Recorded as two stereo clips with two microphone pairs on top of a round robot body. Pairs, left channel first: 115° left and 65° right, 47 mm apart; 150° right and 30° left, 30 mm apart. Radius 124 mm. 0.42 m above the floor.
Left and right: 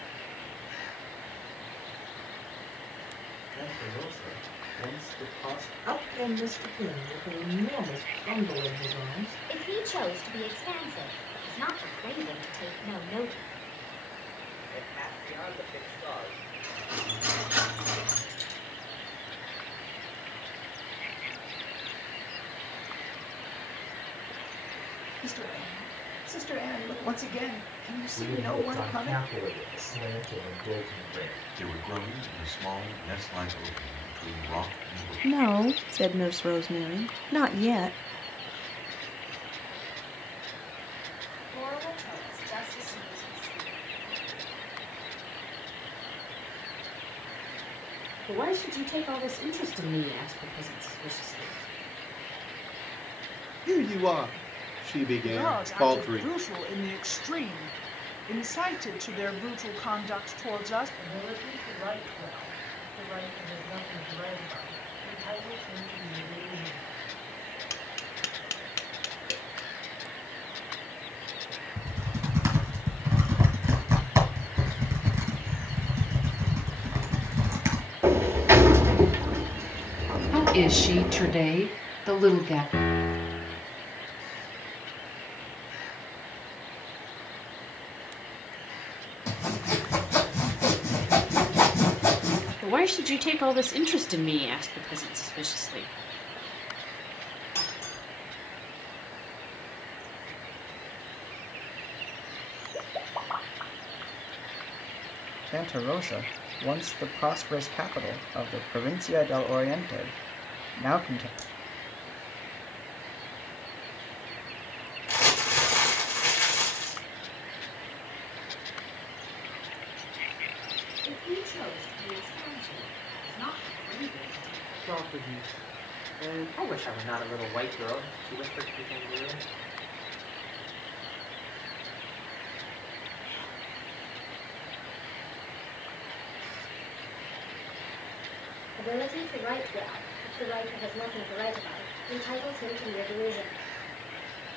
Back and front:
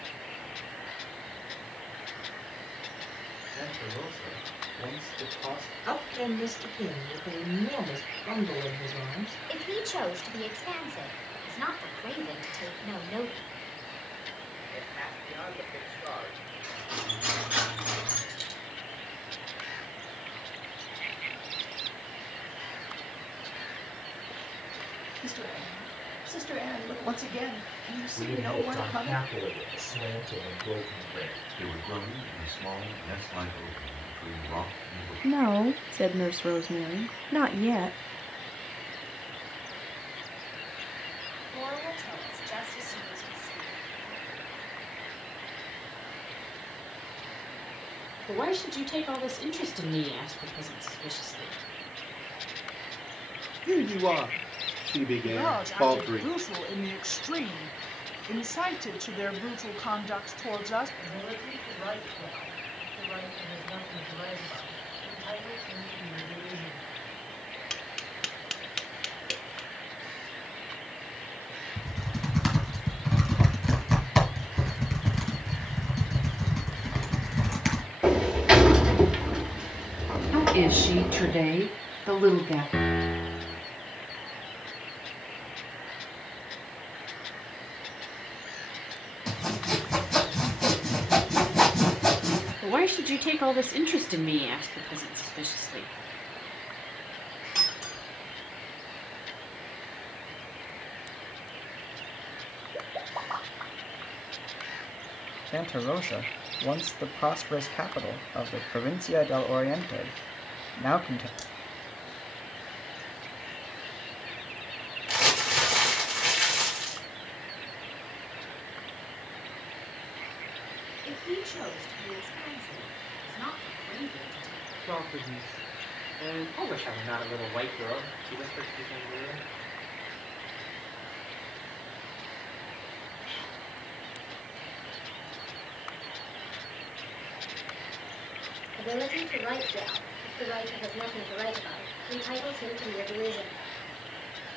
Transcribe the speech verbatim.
How can Mister King with an enormous bundle in his arms? If he chose to be expansive, it's not for Craven to take no notice. It passed beyond the big stars. Sister Anne, Sister Anne, look once again. Can you see no one coming? Happily at the slant of a broken branch. They were grown in a small, nest-like opening between rock and bush. No, said Nurse Rosemary, not yet. Laura will tell us just as soon as we see it. But why should you take all this interest in me? Asked the peasant suspiciously. Here you are, she began, Large faltering. Brutal in the extreme, incited to their brutal conduct towards us. And will it treat the right well? The right that has nothing to write about, entitles him to be a daily man. How is she today, the little gap? Why should you take all this interest in me? Asked the peasant suspiciously. Santa Rosa, once the prosperous capital of the Provincia del Oriente, now contains... If he chose to be expansive, it's not for Craven to take... Socrates. And I wish I were not a little white girl, she whispered to the kangaroo. Ability to write well, if the writer has nothing to write about, entitles him to mere derision.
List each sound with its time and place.
3.5 s a man speaking: 85° left, 5 m
5.8 s a woman speaking: 55° right, 3.5 m
9.5 s a woman speaking: 120° left, 2 m
14.7 s a man speaking: 105° left, 7 m
16.6 s cutlery clinking: 10° right, 4.5 m
18.3 s a dropped coin: 110° left, 4 m
25.2 s a man speaking: 85° left, 2.5 m
28.2 s a man speaking: 55° right, 3.5 m
31.6 s a man speaking: 30° left, 3.5 m
35.2 s a woman speaking: 20° left, 0.8 m
41.5 s a woman speaking: 115° left, 3.5 m
48.3 s a woman speaking: 60° right, 4 m
53.7 s a man speaking: 45° left, 1.3 m
55.2 s a woman speaking: 170° left, 1.0 m
61.0 s a woman speaking: 10° right, 5 m
67.7 s tapping: 130° left, 0.6 m
71.8 s typing on a keyboard: 55° right, 2.5 m
78.0 s a sliding door: 35° right, 0.8 m
80.3 s a woman speaking: 40° left, 2.5 m
82.7 s a piano: 140° left, 2 m
89.3 s sawing: 120° left, 3.5 m
92.6 s a woman speaking: 15° left, 1.5 m
97.5 s breaking glass: 105° left, 7 m
102.7 s a pop: 50° left, 1.3 m
105.5 s a man speaking: 160° right, 0.8 m
111.4 s a crack: 55° right, 1.9 m
115.1 s crumpling: 105° left, 4.5 m
121.0 s a woman speaking: 125° left, 4.5 m
124.9 s a man speaking: 55° right, 1.3 m
126.6 s a man speaking: 75° left, 3.5 m
133.2 s whispering: 115° left, 6 m
138.8 s a woman speaking: 105° left, 6 m